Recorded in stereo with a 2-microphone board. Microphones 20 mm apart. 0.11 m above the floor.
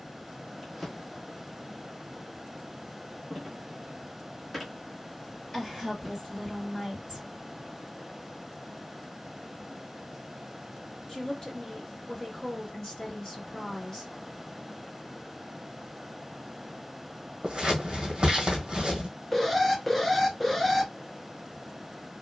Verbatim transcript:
A helpless little mite. She looked at me with a cold and steady surprise.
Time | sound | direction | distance
0.6 | a drawer | 5° right (ahead or behind) | 1.5 m
5.5 | a woman speaking | 15° left (ahead or behind) | 2.5 m
11.1 | a woman speaking | 25° left (ahead or behind) | 1.9 m
17.4 | scissors | 45° right (ahead or behind) | 1.1 m
19.3 | an alarm | 5° left (ahead or behind) | 0.9 m